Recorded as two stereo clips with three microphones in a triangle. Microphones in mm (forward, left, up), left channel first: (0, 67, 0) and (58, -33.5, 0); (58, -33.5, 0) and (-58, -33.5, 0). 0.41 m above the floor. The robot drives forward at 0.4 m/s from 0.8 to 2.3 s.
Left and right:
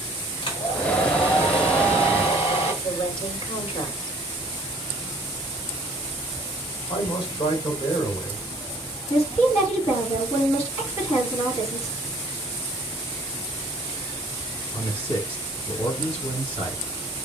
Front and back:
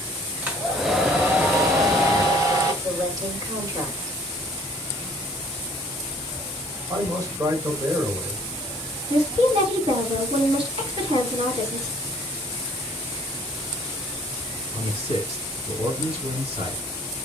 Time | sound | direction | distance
0.4 | a hair dryer | 110° left | 1.6 m
2.8 | a woman speaking | 135° left | 1.6 m
6.9 | a man speaking | 130° left | 1.7 m
9.1 | a woman speaking | 150° left | 4 m
14.7 | a man speaking | 160° left | 3.5 m